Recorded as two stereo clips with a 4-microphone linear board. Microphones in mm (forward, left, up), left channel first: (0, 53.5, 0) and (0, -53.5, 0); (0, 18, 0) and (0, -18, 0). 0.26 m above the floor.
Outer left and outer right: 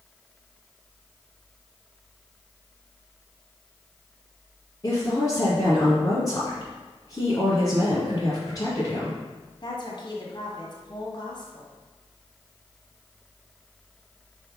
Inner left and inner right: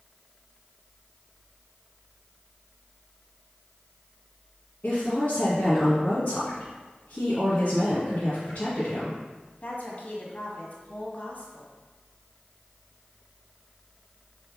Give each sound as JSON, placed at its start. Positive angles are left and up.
{"t": 4.8, "sound": "a woman speaking", "side_deg": 40, "distance_m": 2.0}
{"t": 9.6, "sound": "a woman speaking", "side_deg": 45, "distance_m": 1.7}